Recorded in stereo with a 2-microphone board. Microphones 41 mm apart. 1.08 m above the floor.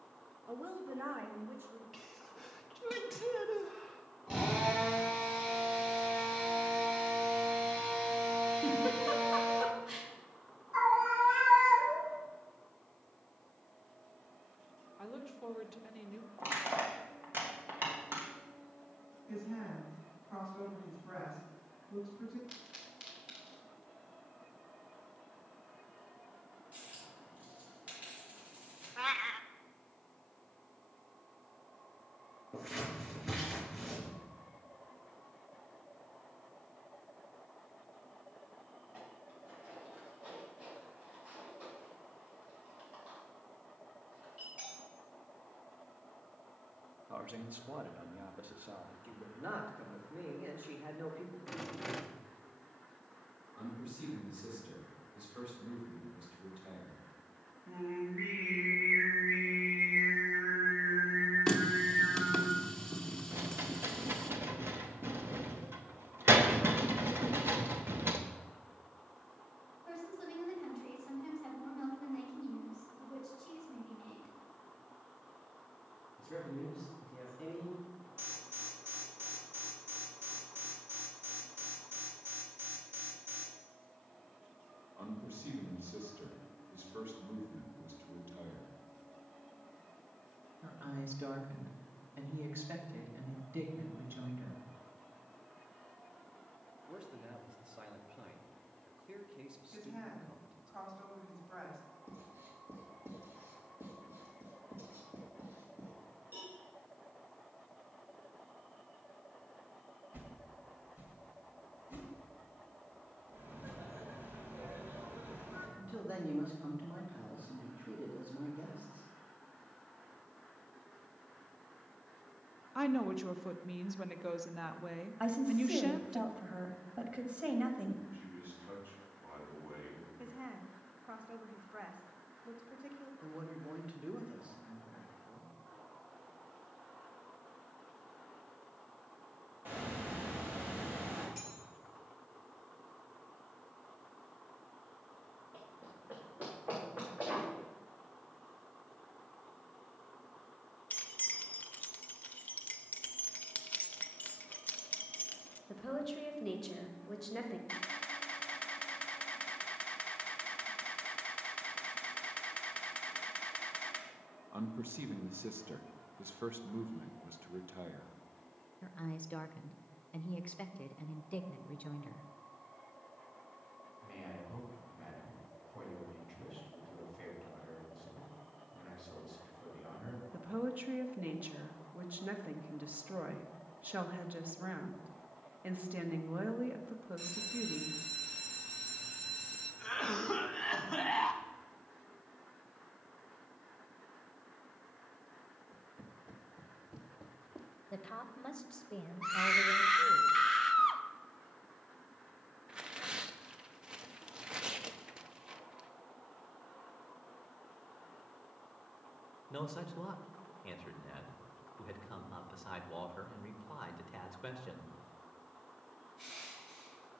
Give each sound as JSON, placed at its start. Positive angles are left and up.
{"t": 0.5, "sound": "a woman speaking", "side_deg": -50, "distance_m": 1.2}
{"t": 1.9, "sound": "a sneeze", "side_deg": 0, "distance_m": 0.6}
{"t": 4.3, "sound": "a drill", "side_deg": -25, "distance_m": 4.5}
{"t": 8.6, "sound": "a giggle", "side_deg": -15, "distance_m": 1.4}
{"t": 10.7, "sound": "a scream", "side_deg": -25, "distance_m": 4.5}
{"t": 15.0, "sound": "a woman speaking", "side_deg": 0, "distance_m": 1.0}
{"t": 16.4, "sound": "crushing", "side_deg": -70, "distance_m": 2.0}
{"t": 19.3, "sound": "a woman speaking", "side_deg": -10, "distance_m": 5.0}
{"t": 22.5, "sound": "a pop", "side_deg": -20, "distance_m": 2.5}
{"t": 26.7, "sound": "a dropped coin", "side_deg": -35, "distance_m": 5.0}
{"t": 29.0, "sound": "a cat meowing", "side_deg": -15, "distance_m": 0.5}
{"t": 32.5, "sound": "scissors", "side_deg": 0, "distance_m": 5.0}
{"t": 38.9, "sound": "dishes clattering", "side_deg": -35, "distance_m": 5.5}
{"t": 44.6, "sound": "cutlery clinking", "side_deg": -30, "distance_m": 2.5}
{"t": 47.1, "sound": "a man speaking", "side_deg": -45, "distance_m": 1.0}
{"t": 49.0, "sound": "a man speaking", "side_deg": -50, "distance_m": 1.9}
{"t": 51.5, "sound": "a rattle", "side_deg": 0, "distance_m": 0.5}
{"t": 53.5, "sound": "a man speaking", "side_deg": -30, "distance_m": 4.5}
{"t": 57.7, "sound": "singing", "side_deg": -80, "distance_m": 3.0}
{"t": 61.5, "sound": "a running tap", "side_deg": 15, "distance_m": 0.8}
{"t": 63.3, "sound": "a rattle", "side_deg": -80, "distance_m": 0.9}
{"t": 69.8, "sound": "a woman speaking", "side_deg": -10, "distance_m": 3.5}
{"t": 76.2, "sound": "a man speaking", "side_deg": 5, "distance_m": 2.0}
{"t": 78.2, "sound": "an alarm", "side_deg": -85, "distance_m": 2.0}
{"t": 85.0, "sound": "a man speaking", "side_deg": -80, "distance_m": 2.0}
{"t": 90.6, "sound": "a woman speaking", "side_deg": -70, "distance_m": 1.8}
{"t": 96.9, "sound": "a man speaking", "side_deg": -25, "distance_m": 1.2}
{"t": 99.7, "sound": "a woman speaking", "side_deg": -10, "distance_m": 3.5}
{"t": 102.1, "sound": "writing", "side_deg": -85, "distance_m": 2.0}
{"t": 106.3, "sound": "a cowbell", "side_deg": -55, "distance_m": 4.5}
{"t": 110.1, "sound": "a whoosh", "side_deg": -55, "distance_m": 2.0}
{"t": 113.3, "sound": "laughter", "side_deg": -70, "distance_m": 3.0}
{"t": 115.8, "sound": "a man speaking", "side_deg": -40, "distance_m": 2.0}
{"t": 122.8, "sound": "a woman speaking", "side_deg": -5, "distance_m": 0.5}
{"t": 125.2, "sound": "a woman speaking", "side_deg": -30, "distance_m": 1.4}
{"t": 128.1, "sound": "a man speaking", "side_deg": -60, "distance_m": 3.0}
{"t": 130.2, "sound": "a woman speaking", "side_deg": -35, "distance_m": 1.3}
{"t": 133.2, "sound": "a man speaking", "side_deg": -30, "distance_m": 1.2}
{"t": 139.7, "sound": "a bird", "side_deg": -60, "distance_m": 3.5}
{"t": 141.4, "sound": "cutlery clinking", "side_deg": -10, "distance_m": 2.0}
{"t": 145.5, "sound": "running footsteps", "side_deg": -50, "distance_m": 5.0}
{"t": 150.9, "sound": "keys jangling", "side_deg": 45, "distance_m": 0.6}
{"t": 155.7, "sound": "a woman speaking", "side_deg": 5, "distance_m": 1.2}
{"t": 157.7, "sound": "a camera shutter", "side_deg": 35, "distance_m": 1.1}
{"t": 164.5, "sound": "a man speaking", "side_deg": -70, "distance_m": 0.8}
{"t": 168.8, "sound": "a woman speaking", "side_deg": 35, "distance_m": 0.6}
{"t": 174.0, "sound": "a man speaking", "side_deg": -10, "distance_m": 3.5}
{"t": 180.3, "sound": "a woman speaking", "side_deg": -45, "distance_m": 0.9}
{"t": 187.2, "sound": "a bell", "side_deg": -20, "distance_m": 5.0}
{"t": 189.8, "sound": "a cough", "side_deg": 15, "distance_m": 1.4}
{"t": 195.7, "sound": "footsteps", "side_deg": -55, "distance_m": 1.7}
{"t": 197.9, "sound": "a woman speaking", "side_deg": 20, "distance_m": 0.9}
{"t": 199.2, "sound": "a scream", "side_deg": 0, "distance_m": 0.7}
{"t": 202.7, "sound": "tearing paper", "side_deg": -20, "distance_m": 0.5}
{"t": 209.5, "sound": "a man speaking", "side_deg": 5, "distance_m": 1.1}
{"t": 216.2, "sound": "crushing", "side_deg": -15, "distance_m": 5.0}